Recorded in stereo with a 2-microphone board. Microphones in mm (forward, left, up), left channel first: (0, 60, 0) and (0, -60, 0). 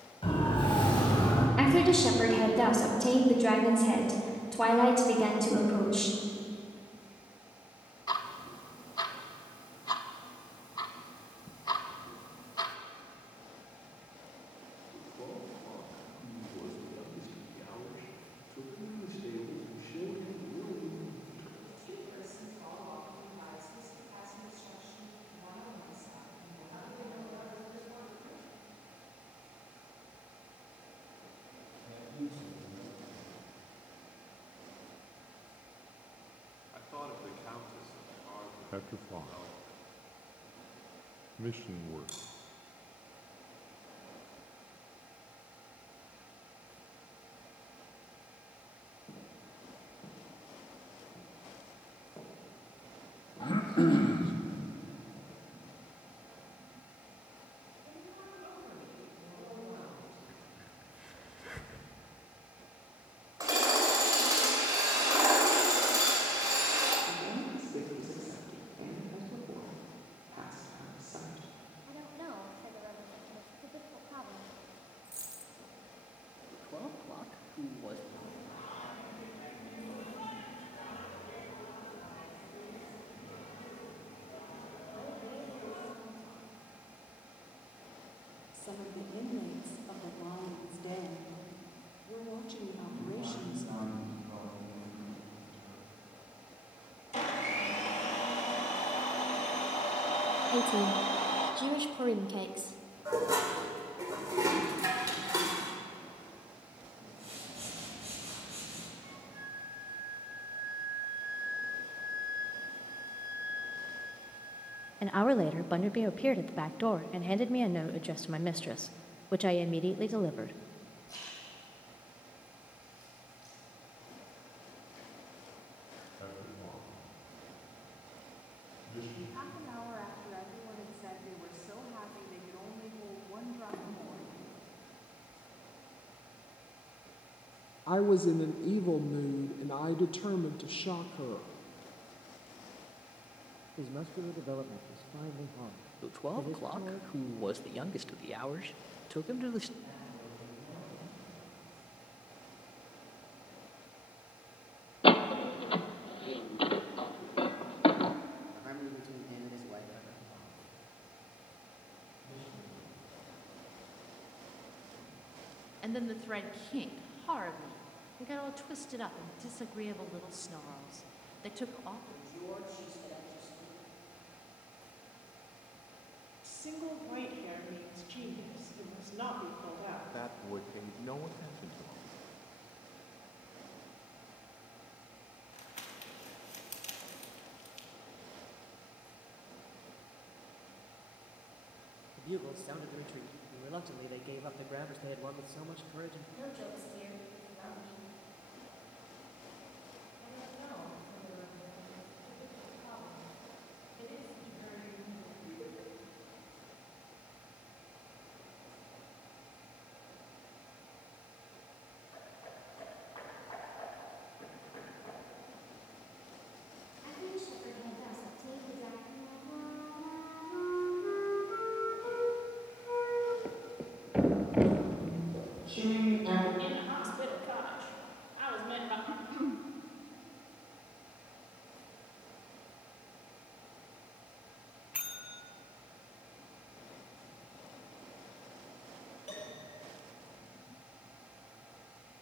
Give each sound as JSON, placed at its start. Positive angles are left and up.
{"t": 0.2, "sound": "a siren", "side_deg": 50, "distance_m": 6.5}
{"t": 1.6, "sound": "a woman speaking", "side_deg": 5, "distance_m": 3.5}
{"t": 8.1, "sound": "ticking", "side_deg": 35, "distance_m": 1.2}
{"t": 14.9, "sound": "a man speaking", "side_deg": 30, "distance_m": 4.5}
{"t": 21.6, "sound": "a woman speaking", "side_deg": -60, "distance_m": 9.5}
{"t": 26.6, "sound": "a man speaking", "side_deg": -60, "distance_m": 9.0}
{"t": 31.9, "sound": "a man speaking", "side_deg": -80, "distance_m": 6.0}
{"t": 36.7, "sound": "a man speaking", "side_deg": 5, "distance_m": 3.0}
{"t": 38.7, "sound": "a man speaking", "side_deg": -20, "distance_m": 0.5}
{"t": 42.1, "sound": "chewing", "side_deg": -20, "distance_m": 6.5}
{"t": 49.1, "sound": "footsteps", "side_deg": 60, "distance_m": 5.5}
{"t": 53.4, "sound": "throat clearing", "side_deg": 45, "distance_m": 1.5}
{"t": 57.8, "sound": "a woman speaking", "side_deg": -75, "distance_m": 5.0}
{"t": 60.3, "sound": "a crack", "side_deg": -5, "distance_m": 1.6}
{"t": 63.4, "sound": "hammering", "side_deg": -30, "distance_m": 4.5}
{"t": 67.1, "sound": "a woman speaking", "side_deg": -45, "distance_m": 2.5}
{"t": 71.9, "sound": "a woman speaking", "side_deg": -35, "distance_m": 2.0}
{"t": 75.0, "sound": "a dropped coin", "side_deg": -35, "distance_m": 1.8}
{"t": 76.5, "sound": "a man speaking", "side_deg": 10, "distance_m": 2.0}
{"t": 78.1, "sound": "singing", "side_deg": 70, "distance_m": 1.0}
{"t": 84.9, "sound": "a woman speaking", "side_deg": 30, "distance_m": 6.0}
{"t": 88.5, "sound": "a woman speaking", "side_deg": 40, "distance_m": 3.0}
{"t": 92.9, "sound": "a man speaking", "side_deg": -60, "distance_m": 6.0}
{"t": 97.1, "sound": "a blender", "side_deg": 75, "distance_m": 2.5}
{"t": 100.5, "sound": "a woman speaking", "side_deg": -40, "distance_m": 1.1}
{"t": 103.0, "sound": "dishes clattering", "side_deg": -30, "distance_m": 3.0}
{"t": 106.9, "sound": "a whoosh", "side_deg": -60, "distance_m": 7.5}
{"t": 109.0, "sound": "a flute", "side_deg": -30, "distance_m": 2.0}
{"t": 115.0, "sound": "a woman speaking", "side_deg": 10, "distance_m": 0.7}
{"t": 121.1, "sound": "a splash", "side_deg": 30, "distance_m": 7.0}
{"t": 126.2, "sound": "a man speaking", "side_deg": 45, "distance_m": 7.0}
{"t": 129.3, "sound": "a woman speaking", "side_deg": -10, "distance_m": 2.5}
{"t": 133.7, "sound": "a sliding door", "side_deg": 0, "distance_m": 3.0}
{"t": 137.9, "sound": "a woman speaking", "side_deg": 50, "distance_m": 0.6}
{"t": 143.8, "sound": "a man speaking", "side_deg": -45, "distance_m": 0.6}
{"t": 146.0, "sound": "a man speaking", "side_deg": 0, "distance_m": 0.7}
{"t": 149.8, "sound": "a man speaking", "side_deg": -70, "distance_m": 8.5}
{"t": 155.0, "sound": "a door slam", "side_deg": 50, "distance_m": 0.6}
{"t": 158.5, "sound": "a man speaking", "side_deg": -30, "distance_m": 2.0}
{"t": 159.9, "sound": "a man speaking", "side_deg": 15, "distance_m": 6.5}
{"t": 165.8, "sound": "a woman speaking", "side_deg": 0, "distance_m": 1.3}
{"t": 172.1, "sound": "a man speaking", "side_deg": 40, "distance_m": 5.0}
{"t": 176.4, "sound": "a woman speaking", "side_deg": -65, "distance_m": 3.0}
{"t": 180.1, "sound": "a man speaking", "side_deg": 35, "distance_m": 1.0}
{"t": 185.5, "sound": "crumpling", "side_deg": 75, "distance_m": 1.9}
{"t": 192.2, "sound": "a man speaking", "side_deg": -40, "distance_m": 1.3}
{"t": 196.3, "sound": "a woman speaking", "side_deg": 0, "distance_m": 5.5}
{"t": 200.2, "sound": "a woman speaking", "side_deg": 60, "distance_m": 7.0}
{"t": 205.4, "sound": "laughter", "side_deg": 0, "distance_m": 5.5}
{"t": 212.1, "sound": "hammering", "side_deg": 40, "distance_m": 8.5}
{"t": 217.0, "sound": "a woman speaking", "side_deg": 30, "distance_m": 10.0}
{"t": 219.1, "sound": "a flute", "side_deg": 25, "distance_m": 3.5}
{"t": 223.4, "sound": "a thud", "side_deg": -10, "distance_m": 1.7}
{"t": 224.9, "sound": "chewing", "side_deg": -45, "distance_m": 7.0}
{"t": 226.6, "sound": "a woman speaking", "side_deg": -80, "distance_m": 4.0}
{"t": 229.1, "sound": "throat clearing", "side_deg": -55, "distance_m": 1.5}
{"t": 234.9, "sound": "a bell", "side_deg": -10, "distance_m": 1.1}
{"t": 239.3, "sound": "a piano", "side_deg": 70, "distance_m": 7.5}